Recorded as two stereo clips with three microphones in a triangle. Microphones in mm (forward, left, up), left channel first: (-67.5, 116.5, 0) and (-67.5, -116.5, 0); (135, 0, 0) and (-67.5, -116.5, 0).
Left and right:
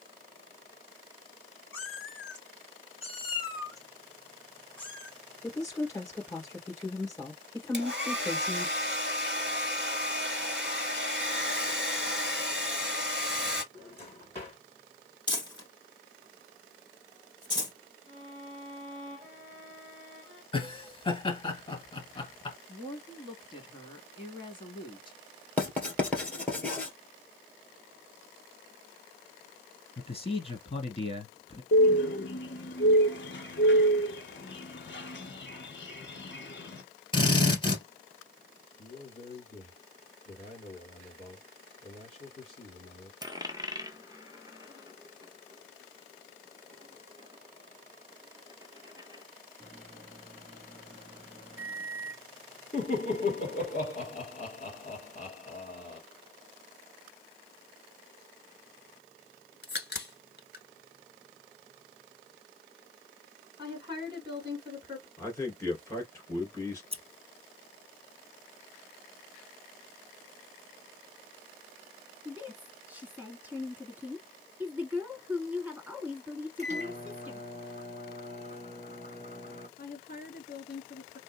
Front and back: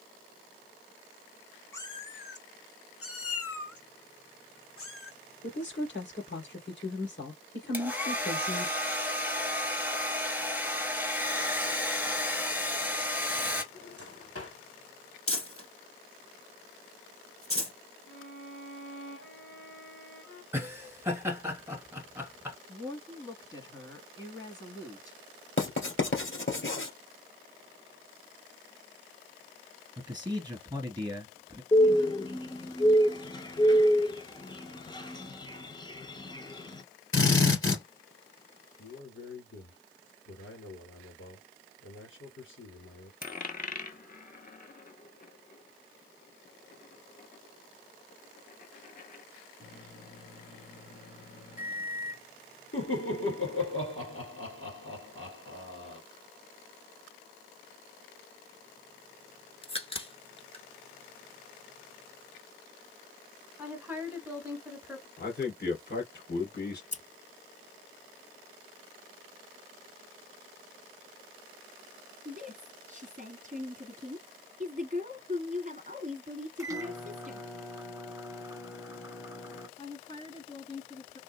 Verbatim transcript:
With this grotesque apostrophe to himself, he commenced retracing Worthy looked at her, irresolute. With the siege of Potidaea, very good, but I know what I'm about, and I shall pursue the matter. I have hired a building for the purpose. I think the effect would be... This, she said, turning to the king, is the girl whom you have always believed to be your sister. I have hired a building for the purpose.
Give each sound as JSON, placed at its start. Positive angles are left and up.
{"t": 1.7, "sound": "a cat meowing", "azimuth_deg": 105, "distance_m": 0.7}
{"t": 5.4, "sound": "a woman speaking", "azimuth_deg": 15, "distance_m": 2.5}
{"t": 7.7, "sound": "a hair dryer", "azimuth_deg": -65, "distance_m": 0.8}
{"t": 13.7, "sound": "a drawer", "azimuth_deg": 25, "distance_m": 2.5}
{"t": 15.3, "sound": "crumpling", "azimuth_deg": 20, "distance_m": 2.0}
{"t": 18.1, "sound": "a violin", "azimuth_deg": -5, "distance_m": 2.5}
{"t": 20.5, "sound": "laughter", "azimuth_deg": 140, "distance_m": 1.6}
{"t": 22.7, "sound": "a woman speaking", "azimuth_deg": 70, "distance_m": 1.1}
{"t": 25.6, "sound": "writing", "azimuth_deg": 5, "distance_m": 1.9}
{"t": 30.0, "sound": "a man speaking", "azimuth_deg": 145, "distance_m": 1.5}
{"t": 31.7, "sound": "a bird", "azimuth_deg": 95, "distance_m": 0.7}
{"t": 37.1, "sound": "a drill", "azimuth_deg": 25, "distance_m": 2.0}
{"t": 38.8, "sound": "a man speaking", "azimuth_deg": 30, "distance_m": 3.0}
{"t": 43.2, "sound": "a dropped coin", "azimuth_deg": -20, "distance_m": 0.7}
{"t": 49.6, "sound": "a microwave", "azimuth_deg": -10, "distance_m": 1.9}
{"t": 52.7, "sound": "laughter", "azimuth_deg": 30, "distance_m": 3.0}
{"t": 59.6, "sound": "a crack", "azimuth_deg": 85, "distance_m": 0.9}
{"t": 63.6, "sound": "a woman speaking", "azimuth_deg": -75, "distance_m": 1.3}
{"t": 65.2, "sound": "a man speaking", "azimuth_deg": 20, "distance_m": 2.5}
{"t": 66.9, "sound": "scissors", "azimuth_deg": -30, "distance_m": 0.6}
{"t": 72.2, "sound": "a woman speaking", "azimuth_deg": -165, "distance_m": 1.3}
{"t": 76.6, "sound": "a microwave", "azimuth_deg": -85, "distance_m": 1.5}
{"t": 79.8, "sound": "a woman speaking", "azimuth_deg": 85, "distance_m": 1.3}